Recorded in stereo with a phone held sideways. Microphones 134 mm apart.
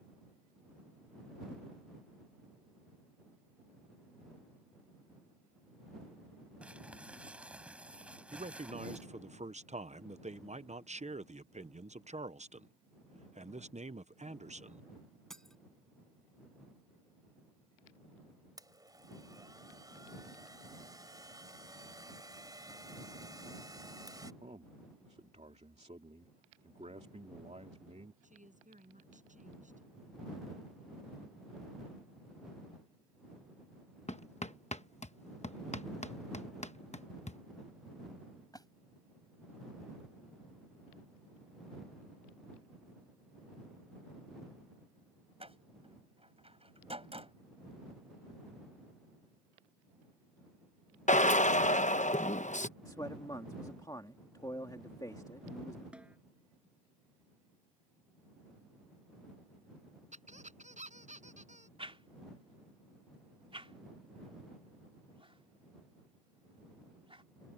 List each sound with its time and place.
6.6 s crumpling: 10° right (ahead or behind)
8.3 s a man speaking: 60° right (ahead or behind)
15.3 s breaking glass: 5° left (ahead or behind)
18.6 s a blender: 30° right (ahead or behind)
24.4 s a man speaking: 55° right (ahead or behind)
28.2 s a woman speaking: 70° right (ahead or behind)
34.1 s hammering: 55° left (ahead or behind)
38.5 s a splash: 30° left (ahead or behind)
45.4 s a door slam: 45° right (ahead or behind)
51.1 s a drill: 65° left (ahead or behind)
52.9 s a man speaking: 30° left (ahead or behind)
55.9 s a snare drum: 10° right (ahead or behind)
60.1 s a squeak: 65° right (ahead or behind)
61.8 s a whoosh: 45° right (ahead or behind)